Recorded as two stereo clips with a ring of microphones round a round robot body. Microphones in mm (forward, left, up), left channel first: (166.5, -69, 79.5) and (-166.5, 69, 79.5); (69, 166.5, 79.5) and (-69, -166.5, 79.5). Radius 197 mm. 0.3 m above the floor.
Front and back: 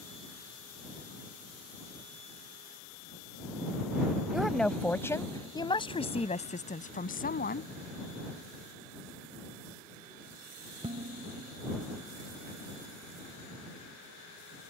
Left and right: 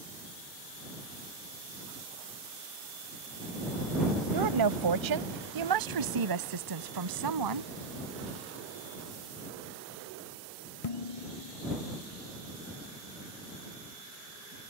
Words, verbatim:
You have no fortune. You must receive assistance from someone.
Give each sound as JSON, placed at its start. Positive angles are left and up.
{"t": 4.3, "sound": "a woman speaking", "azimuth_deg": -115}
{"t": 10.8, "sound": "dishes clattering", "azimuth_deg": 80}